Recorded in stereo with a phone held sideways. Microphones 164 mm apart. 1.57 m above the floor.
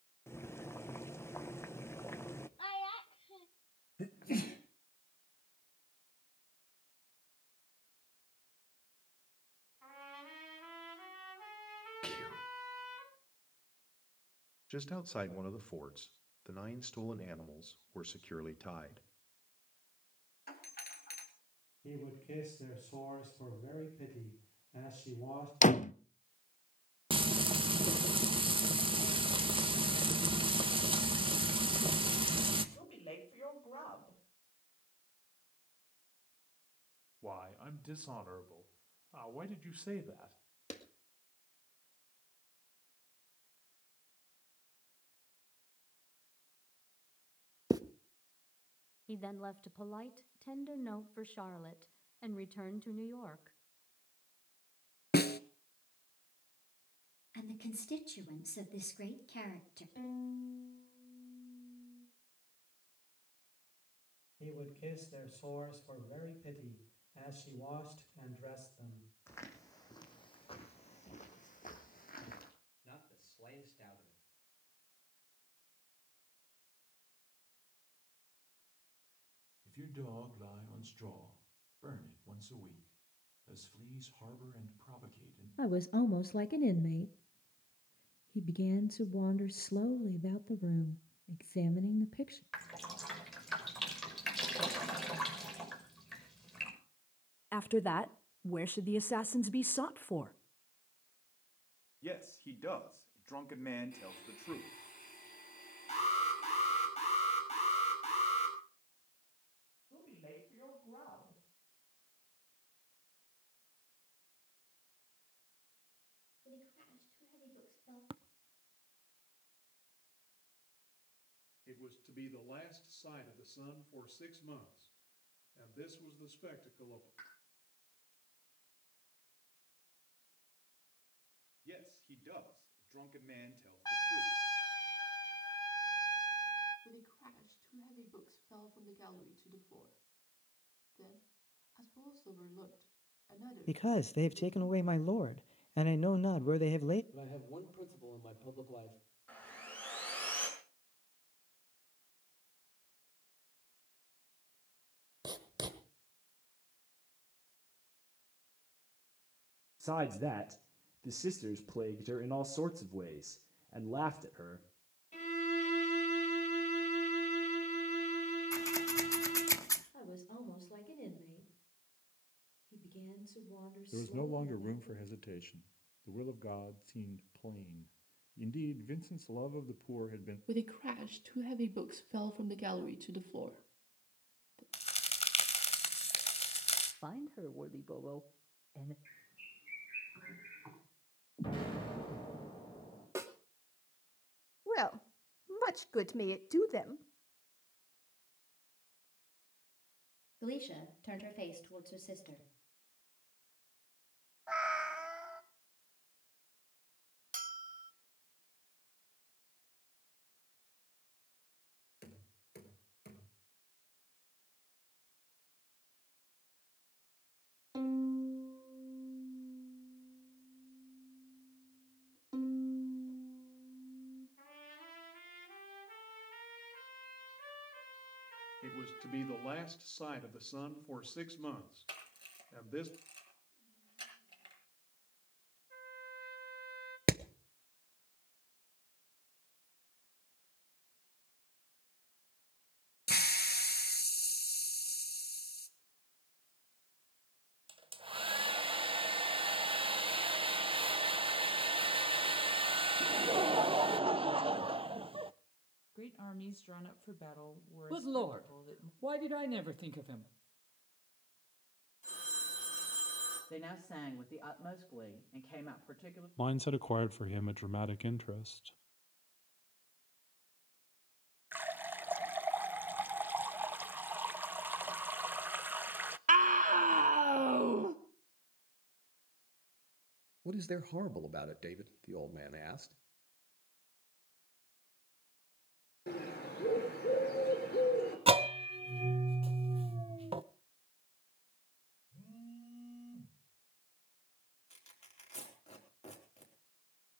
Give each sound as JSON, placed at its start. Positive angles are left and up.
{"t": 0.3, "sound": "boiling", "side_deg": 15, "distance_m": 0.7}
{"t": 2.6, "sound": "a child speaking", "side_deg": 35, "distance_m": 0.6}
{"t": 4.0, "sound": "a sneeze", "side_deg": 65, "distance_m": 1.4}
{"t": 9.8, "sound": "a trumpet", "side_deg": 0, "distance_m": 9.0}
{"t": 12.0, "sound": "whispering", "side_deg": 5, "distance_m": 1.7}
{"t": 14.7, "sound": "a man speaking", "side_deg": 5, "distance_m": 1.6}
{"t": 20.5, "sound": "a doorbell", "side_deg": 70, "distance_m": 3.5}
{"t": 21.8, "sound": "a man speaking", "side_deg": 45, "distance_m": 5.0}
{"t": 25.6, "sound": "a door slam", "side_deg": 50, "distance_m": 0.6}
{"t": 27.1, "sound": "frying", "side_deg": -30, "distance_m": 1.4}
{"t": 32.8, "sound": "a woman speaking", "side_deg": 35, "distance_m": 7.5}
{"t": 37.2, "sound": "a man speaking", "side_deg": -10, "distance_m": 2.5}
{"t": 40.7, "sound": "a clap", "side_deg": 45, "distance_m": 2.0}
{"t": 47.7, "sound": "a zipper", "side_deg": -20, "distance_m": 0.9}
{"t": 49.1, "sound": "a woman speaking", "side_deg": 10, "distance_m": 1.3}
{"t": 55.1, "sound": "a snare drum", "side_deg": 75, "distance_m": 0.7}
{"t": 57.3, "sound": "a woman speaking", "side_deg": 80, "distance_m": 3.5}
{"t": 60.0, "sound": "a violin", "side_deg": 70, "distance_m": 7.0}
{"t": 64.4, "sound": "a man speaking", "side_deg": 40, "distance_m": 5.5}
{"t": 69.3, "sound": "footsteps", "side_deg": 15, "distance_m": 3.5}
{"t": 72.8, "sound": "a man speaking", "side_deg": 60, "distance_m": 7.0}
{"t": 79.7, "sound": "a man speaking", "side_deg": -20, "distance_m": 5.5}
{"t": 85.6, "sound": "a woman speaking", "side_deg": 65, "distance_m": 0.6}
{"t": 92.5, "sound": "dripping", "side_deg": 0, "distance_m": 6.0}
{"t": 97.5, "sound": "a woman speaking", "side_deg": 10, "distance_m": 0.7}
{"t": 102.0, "sound": "a man speaking", "side_deg": 15, "distance_m": 2.5}
{"t": 103.9, "sound": "a blender", "side_deg": 55, "distance_m": 6.0}
{"t": 105.9, "sound": "an alarm", "side_deg": 40, "distance_m": 6.0}
{"t": 109.9, "sound": "a woman speaking", "side_deg": 45, "distance_m": 9.0}
{"t": 116.5, "sound": "a woman speaking", "side_deg": 55, "distance_m": 7.5}
{"t": 118.1, "sound": "tapping", "side_deg": -35, "distance_m": 0.5}
{"t": 121.7, "sound": "a man speaking", "side_deg": 85, "distance_m": 4.0}
{"t": 127.2, "sound": "a pop", "side_deg": 10, "distance_m": 7.5}
{"t": 131.7, "sound": "a man speaking", "side_deg": -85, "distance_m": 3.5}
{"t": 133.8, "sound": "a trumpet", "side_deg": 25, "distance_m": 2.5}
{"t": 136.8, "sound": "a woman speaking", "side_deg": 20, "distance_m": 4.0}
{"t": 143.7, "sound": "a man speaking", "side_deg": 40, "distance_m": 0.6}
{"t": 147.1, "sound": "a man speaking", "side_deg": 40, "distance_m": 5.0}
{"t": 149.3, "sound": "sawing", "side_deg": 10, "distance_m": 6.5}
{"t": 155.2, "sound": "writing", "side_deg": -25, "distance_m": 1.8}
{"t": 159.8, "sound": "a man speaking", "side_deg": -20, "distance_m": 1.3}
{"t": 165.1, "sound": "a violin", "side_deg": 50, "distance_m": 6.5}
{"t": 168.5, "sound": "scissors", "side_deg": 20, "distance_m": 1.1}
{"t": 169.9, "sound": "a woman speaking", "side_deg": 60, "distance_m": 4.5}
{"t": 173.9, "sound": "a man speaking", "side_deg": 65, "distance_m": 0.9}
{"t": 180.5, "sound": "a woman speaking", "side_deg": -55, "distance_m": 2.0}
{"t": 184.7, "sound": "a crack", "side_deg": 40, "distance_m": 1.7}
{"t": 187.0, "sound": "a man speaking", "side_deg": -5, "distance_m": 1.0}
{"t": 189.1, "sound": "a bird", "side_deg": -10, "distance_m": 6.0}
{"t": 191.4, "sound": "an explosion", "side_deg": 30, "distance_m": 9.0}
{"t": 193.2, "sound": "a snare drum", "side_deg": -15, "distance_m": 2.5}
{"t": 194.7, "sound": "a woman speaking", "side_deg": 20, "distance_m": 0.7}
{"t": 200.4, "sound": "a woman speaking", "side_deg": 60, "distance_m": 3.5}
{"t": 204.5, "sound": "a cat meowing", "side_deg": -5, "distance_m": 1.6}
{"t": 207.3, "sound": "a bell", "side_deg": -55, "distance_m": 1.2}
{"t": 212.0, "sound": "knocking", "side_deg": 85, "distance_m": 5.5}
{"t": 217.7, "sound": "a violin", "side_deg": -25, "distance_m": 4.0}
{"t": 224.4, "sound": "a trumpet", "side_deg": 55, "distance_m": 8.0}
{"t": 228.6, "sound": "a man speaking", "side_deg": 5, "distance_m": 2.5}
{"t": 231.9, "sound": "a camera shutter", "side_deg": -30, "distance_m": 5.5}
{"t": 235.7, "sound": "a trumpet", "side_deg": -75, "distance_m": 1.2}
{"t": 237.1, "sound": "hammering", "side_deg": -65, "distance_m": 0.7}
{"t": 243.1, "sound": "a hiss", "side_deg": 75, "distance_m": 1.3}
{"t": 247.7, "sound": "a hair dryer", "side_deg": -30, "distance_m": 0.8}
{"t": 253.0, "sound": "laughter", "side_deg": -35, "distance_m": 0.7}
{"t": 255.9, "sound": "a woman speaking", "side_deg": 35, "distance_m": 1.8}
{"t": 257.9, "sound": "a man speaking", "side_deg": -30, "distance_m": 2.0}
{"t": 262.0, "sound": "a phone ringing", "side_deg": 50, "distance_m": 7.5}
{"t": 263.5, "sound": "a woman speaking", "side_deg": 20, "distance_m": 3.0}
{"t": 266.4, "sound": "a man speaking", "side_deg": 40, "distance_m": 0.5}
{"t": 271.5, "sound": "a running tap", "side_deg": -10, "distance_m": 0.5}
{"t": 276.3, "sound": "a scream", "side_deg": -50, "distance_m": 0.9}
{"t": 280.4, "sound": "a man speaking", "side_deg": -70, "distance_m": 1.1}
{"t": 286.1, "sound": "a bird", "side_deg": 85, "distance_m": 5.0}
{"t": 288.3, "sound": "a bell", "side_deg": -35, "distance_m": 0.6}
{"t": 292.1, "sound": "a phone buzzing", "side_deg": 35, "distance_m": 6.5}
{"t": 294.7, "sound": "tearing paper", "side_deg": 40, "distance_m": 4.5}